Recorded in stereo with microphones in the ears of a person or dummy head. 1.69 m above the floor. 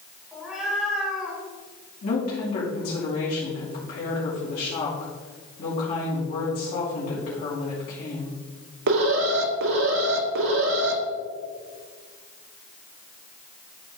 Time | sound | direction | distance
0.3 | a cat meowing | centre (ahead or behind) | 1.7 m
2.0 | a woman speaking | 50° left (ahead or behind) | 2.5 m
8.9 | an alarm | 65° right (ahead or behind) | 0.8 m